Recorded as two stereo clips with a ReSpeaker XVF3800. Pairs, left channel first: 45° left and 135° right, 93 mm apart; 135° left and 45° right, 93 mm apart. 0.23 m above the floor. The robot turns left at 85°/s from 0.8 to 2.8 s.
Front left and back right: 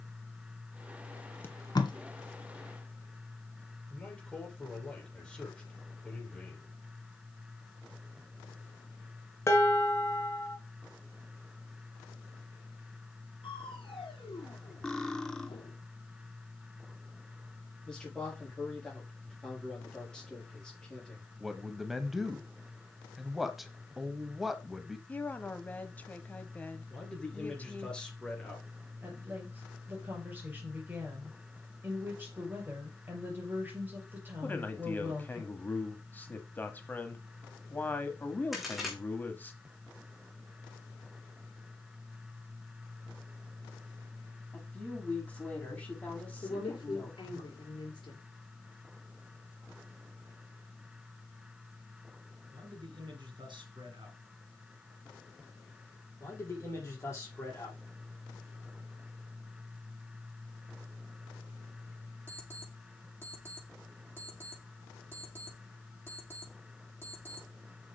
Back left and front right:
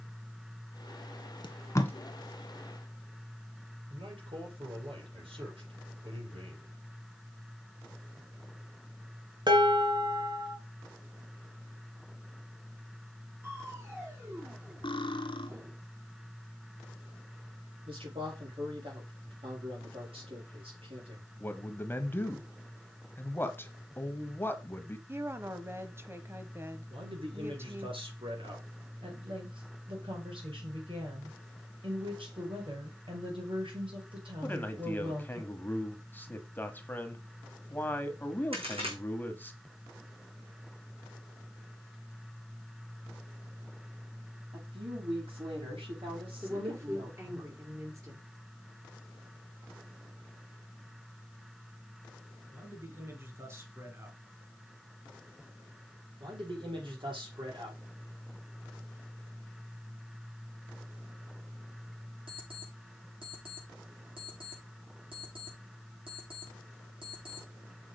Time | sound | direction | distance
1.4 | tape being pulled | 110° left | 1.6 m
3.9 | a man speaking | 35° right | 6.5 m
9.5 | dishes clattering | 15° right | 2 m
13.4 | crushing | 15° left | 3.5 m
14.8 | cutlery clinking | 130° left | 1.2 m
17.9 | a man speaking | 35° right | 6 m
21.4 | a man speaking | 140° left | 1.2 m
25.1 | a woman speaking | 10° right | 1.1 m
26.9 | a man speaking | 35° right | 4 m
29.0 | a woman speaking | 65° right | 5 m
34.4 | a man speaking | 90° left | 1.5 m
38.5 | a crack | 45° right | 4.5 m
44.5 | a woman speaking | 30° right | 7 m
46.4 | a woman speaking | 10° left | 4.5 m
52.5 | a man speaking | 105° right | 4 m
56.2 | a man speaking | 15° right | 6.5 m
62.3 | an alarm clock | 25° right | 7 m